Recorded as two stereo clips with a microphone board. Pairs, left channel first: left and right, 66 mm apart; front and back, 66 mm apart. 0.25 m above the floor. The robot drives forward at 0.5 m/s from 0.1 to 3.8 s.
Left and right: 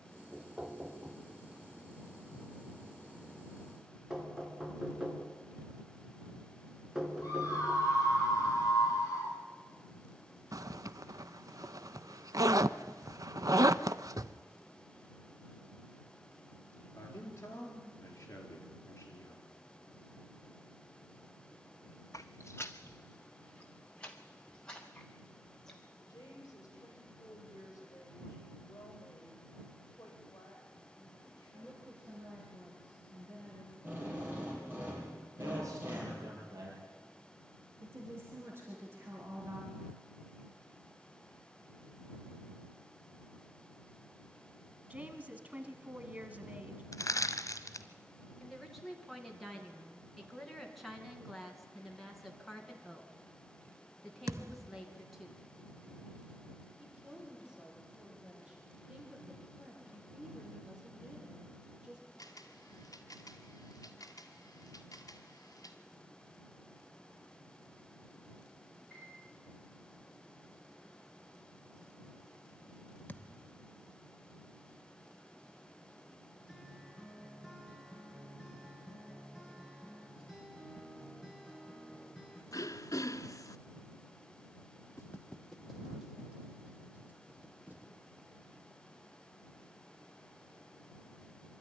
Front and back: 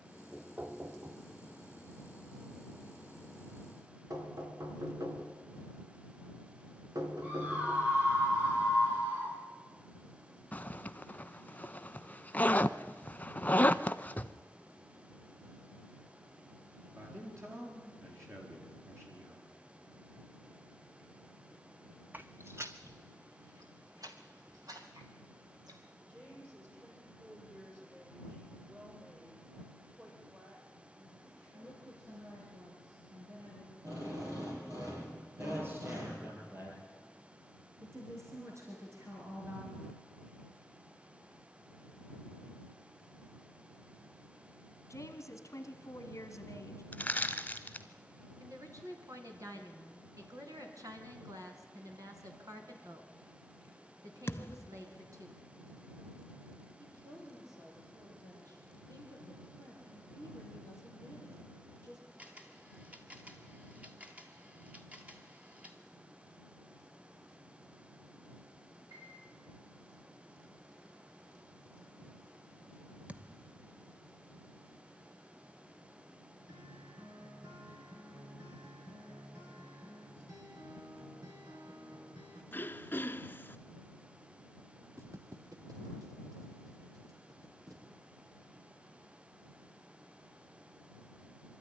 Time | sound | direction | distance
0.3 | knocking | 140° right | 0.8 m
7.2 | a scream | 125° left | 9 m
10.5 | a zipper | 65° right | 0.6 m
16.9 | a man speaking | 140° left | 4 m
22.1 | footsteps | 120° left | 0.8 m
26.1 | a woman speaking | 130° left | 7 m
31.5 | a woman speaking | 165° right | 4 m
33.8 | a drill | 155° right | 7 m
35.4 | a man speaking | 125° right | 5 m
37.8 | a woman speaking | 140° right | 3.5 m
44.9 | a woman speaking | 30° right | 1.8 m
46.9 | crushing | 65° left | 1.1 m
48.4 | a woman speaking | straight behind | 2.5 m
54.3 | a thud | 55° right | 0.7 m
56.8 | a woman speaking | 170° right | 7 m
62.2 | a camera shutter | 115° left | 1.5 m
68.9 | a piano | 170° left | 8 m
73.1 | a thud | 135° left | 0.7 m
76.5 | a guitar | 175° right | 3 m
82.5 | throat clearing | 60° left | 0.6 m
85.0 | footsteps | 140° left | 1.2 m